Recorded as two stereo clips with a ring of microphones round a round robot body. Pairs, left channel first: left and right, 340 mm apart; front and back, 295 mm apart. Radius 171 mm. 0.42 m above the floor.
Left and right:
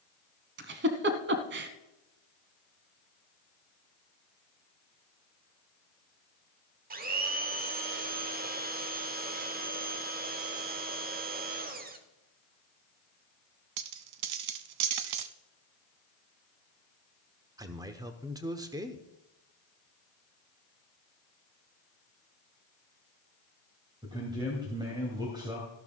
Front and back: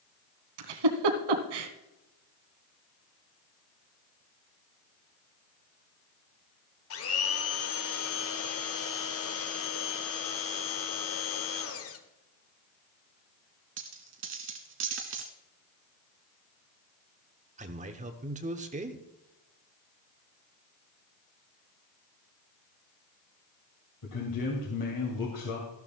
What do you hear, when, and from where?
0.6 s a giggle: 155° right, 1.1 m
6.9 s a blender: 30° right, 1.2 m
13.8 s a dropped coin: 120° right, 0.8 m
17.6 s a man speaking: 155° right, 0.9 m
24.0 s a man speaking: 10° right, 2.5 m